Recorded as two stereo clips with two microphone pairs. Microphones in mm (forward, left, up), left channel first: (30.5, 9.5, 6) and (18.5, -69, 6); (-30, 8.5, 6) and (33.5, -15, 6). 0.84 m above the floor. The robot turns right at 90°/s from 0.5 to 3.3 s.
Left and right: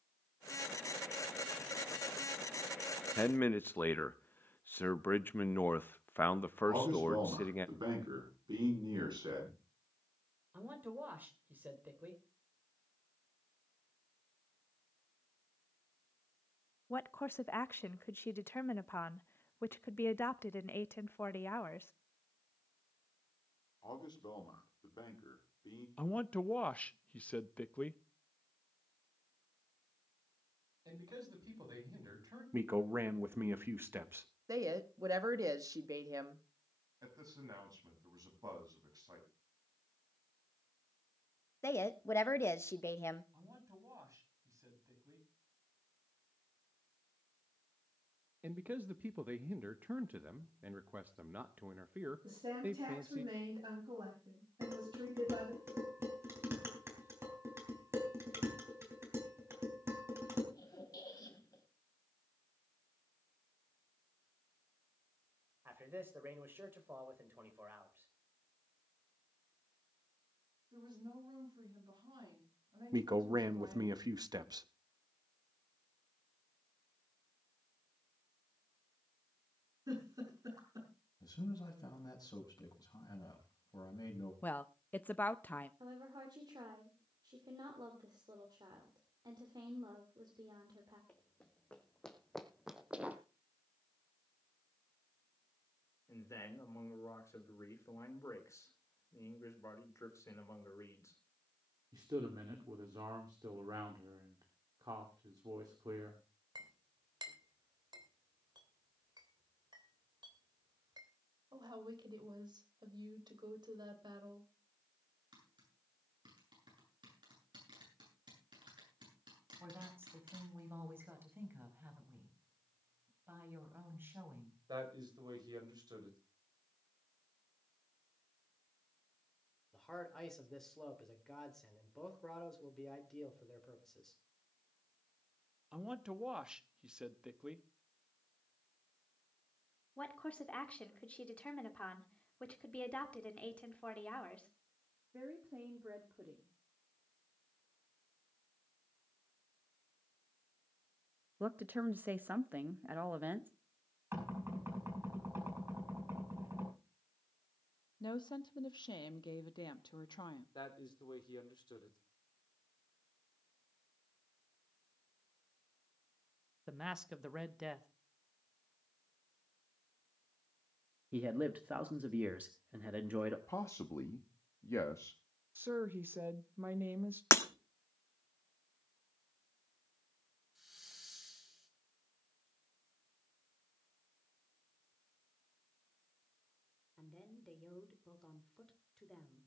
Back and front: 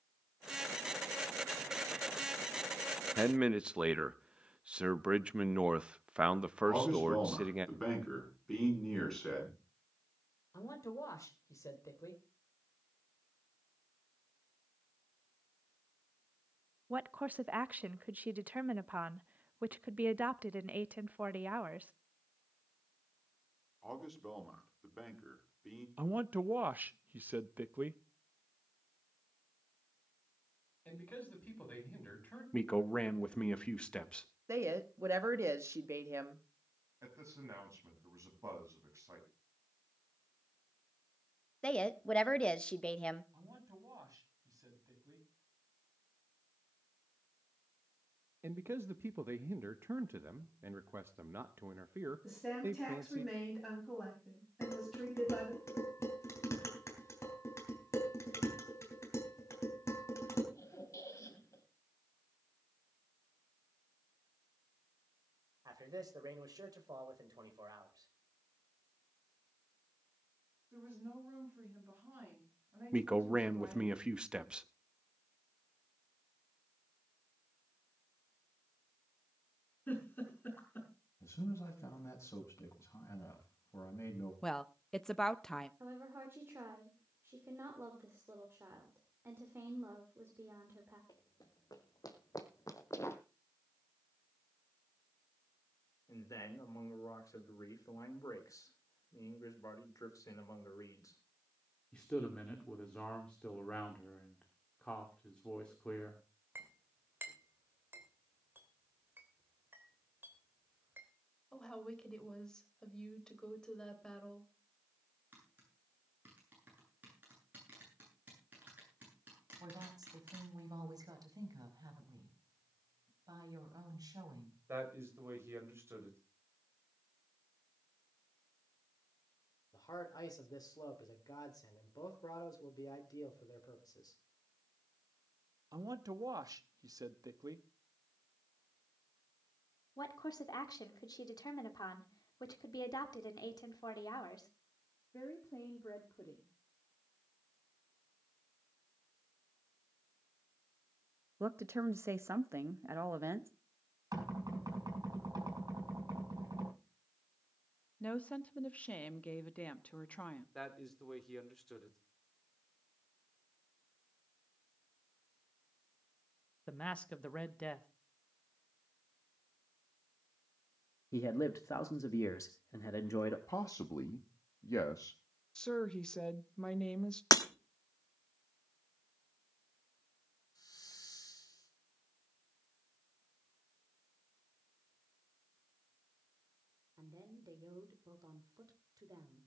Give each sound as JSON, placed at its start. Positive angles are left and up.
{"t": 3.2, "sound": "a man speaking", "azimuth_deg": 25, "distance_m": 0.6}
{"t": 6.7, "sound": "a man speaking", "azimuth_deg": -115, "distance_m": 8.5}
{"t": 10.5, "sound": "a man speaking", "azimuth_deg": -165, "distance_m": 2.5}
{"t": 16.9, "sound": "a woman speaking", "azimuth_deg": 30, "distance_m": 0.5}
{"t": 23.8, "sound": "a man speaking", "azimuth_deg": 70, "distance_m": 3.0}
{"t": 26.0, "sound": "a man speaking", "azimuth_deg": 15, "distance_m": 0.6}
{"t": 30.9, "sound": "a man speaking", "azimuth_deg": -135, "distance_m": 7.0}
{"t": 32.5, "sound": "a man speaking", "azimuth_deg": -135, "distance_m": 1.1}
{"t": 34.5, "sound": "a woman speaking", "azimuth_deg": -60, "distance_m": 1.3}
{"t": 37.0, "sound": "a man speaking", "azimuth_deg": -60, "distance_m": 6.0}
{"t": 41.6, "sound": "a woman speaking", "azimuth_deg": 95, "distance_m": 0.8}
{"t": 43.3, "sound": "a man speaking", "azimuth_deg": -50, "distance_m": 7.0}
{"t": 48.4, "sound": "a man speaking", "azimuth_deg": -45, "distance_m": 0.8}
{"t": 52.2, "sound": "a woman speaking", "azimuth_deg": -110, "distance_m": 6.5}
{"t": 54.6, "sound": "dishes clattering", "azimuth_deg": -155, "distance_m": 3.5}
{"t": 60.5, "sound": "a squeak", "azimuth_deg": 120, "distance_m": 4.0}
{"t": 65.7, "sound": "a man speaking", "azimuth_deg": -35, "distance_m": 3.5}
{"t": 70.7, "sound": "a woman speaking", "azimuth_deg": -85, "distance_m": 9.5}
{"t": 72.9, "sound": "a man speaking", "azimuth_deg": -95, "distance_m": 1.0}
{"t": 79.9, "sound": "a giggle", "azimuth_deg": -135, "distance_m": 6.5}
{"t": 81.2, "sound": "a man speaking", "azimuth_deg": 120, "distance_m": 4.0}
{"t": 84.4, "sound": "a woman speaking", "azimuth_deg": 90, "distance_m": 0.6}
{"t": 85.8, "sound": "a woman speaking", "azimuth_deg": -70, "distance_m": 2.5}
{"t": 91.1, "sound": "running footsteps", "azimuth_deg": 150, "distance_m": 3.0}
{"t": 96.1, "sound": "a man speaking", "azimuth_deg": 130, "distance_m": 3.0}
{"t": 101.9, "sound": "a man speaking", "azimuth_deg": -125, "distance_m": 3.0}
{"t": 106.5, "sound": "a clink", "azimuth_deg": -75, "distance_m": 2.5}
{"t": 111.5, "sound": "a woman speaking", "azimuth_deg": -120, "distance_m": 3.5}
{"t": 115.3, "sound": "tapping", "azimuth_deg": -80, "distance_m": 9.5}
{"t": 119.6, "sound": "a woman speaking", "azimuth_deg": -35, "distance_m": 4.5}
{"t": 124.7, "sound": "a man speaking", "azimuth_deg": -70, "distance_m": 4.0}
{"t": 129.7, "sound": "a man speaking", "azimuth_deg": 165, "distance_m": 3.0}
{"t": 135.7, "sound": "a man speaking", "azimuth_deg": -20, "distance_m": 1.2}
{"t": 140.0, "sound": "a woman speaking", "azimuth_deg": 155, "distance_m": 2.0}
{"t": 145.1, "sound": "a woman speaking", "azimuth_deg": -160, "distance_m": 2.5}
{"t": 151.4, "sound": "a woman speaking", "azimuth_deg": -45, "distance_m": 0.8}
{"t": 154.1, "sound": "knocking", "azimuth_deg": -40, "distance_m": 6.0}
{"t": 158.0, "sound": "a woman speaking", "azimuth_deg": 90, "distance_m": 1.0}
{"t": 160.6, "sound": "a man speaking", "azimuth_deg": 75, "distance_m": 2.5}
{"t": 166.7, "sound": "a man speaking", "azimuth_deg": -165, "distance_m": 0.9}
{"t": 171.1, "sound": "a man speaking", "azimuth_deg": -165, "distance_m": 1.0}
{"t": 173.5, "sound": "a man speaking", "azimuth_deg": 130, "distance_m": 0.8}
{"t": 175.6, "sound": "a woman speaking", "azimuth_deg": -130, "distance_m": 0.9}
{"t": 177.3, "sound": "breaking glass", "azimuth_deg": 135, "distance_m": 0.9}
{"t": 180.6, "sound": "a hiss", "azimuth_deg": 175, "distance_m": 4.0}
{"t": 187.0, "sound": "a woman speaking", "azimuth_deg": 0, "distance_m": 2.5}